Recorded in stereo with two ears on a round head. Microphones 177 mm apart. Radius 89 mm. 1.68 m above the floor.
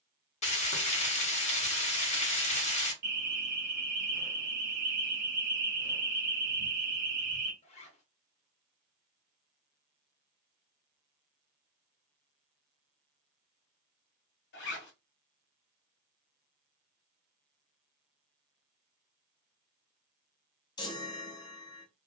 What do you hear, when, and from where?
0.4 s frying: 35° left (ahead or behind), 0.8 m
3.0 s an alarm: 55° right (ahead or behind), 1.0 m
7.6 s a zipper: 35° left (ahead or behind), 0.8 m
14.5 s a zipper: 60° left (ahead or behind), 1.0 m
20.8 s a chime: 20° left (ahead or behind), 0.6 m